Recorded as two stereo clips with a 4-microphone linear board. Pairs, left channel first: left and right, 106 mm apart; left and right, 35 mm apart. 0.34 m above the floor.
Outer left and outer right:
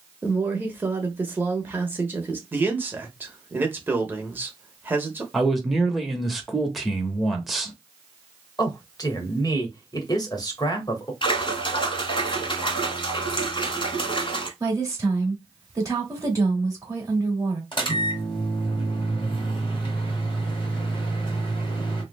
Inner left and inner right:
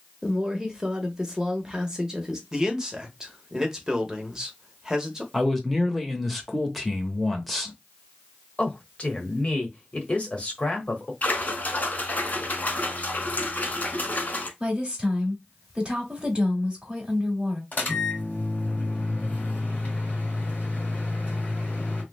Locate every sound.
0.2 s a woman speaking: 20° right (ahead or behind), 0.9 m
2.5 s a man speaking: 20° right (ahead or behind), 0.9 m
5.3 s a man speaking: centre (ahead or behind), 0.9 m
8.6 s a man speaking: 35° left (ahead or behind), 1.1 m
11.2 s a splash: 50° left (ahead or behind), 0.8 m
14.6 s a woman speaking: 30° right (ahead or behind), 1.7 m
17.7 s a microwave: 45° left (ahead or behind), 1.8 m